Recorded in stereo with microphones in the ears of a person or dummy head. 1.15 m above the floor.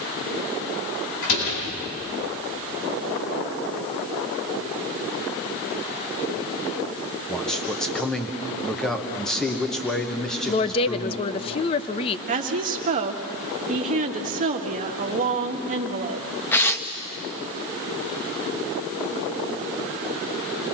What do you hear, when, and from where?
1.2 s a door slam: 75° left (ahead or behind), 7 m
7.3 s a man speaking: 5° left (ahead or behind), 1.3 m
10.5 s a woman speaking: 30° left (ahead or behind), 0.7 m
12.3 s a woman speaking: 40° right (ahead or behind), 1.5 m
16.5 s tearing paper: 10° left (ahead or behind), 0.5 m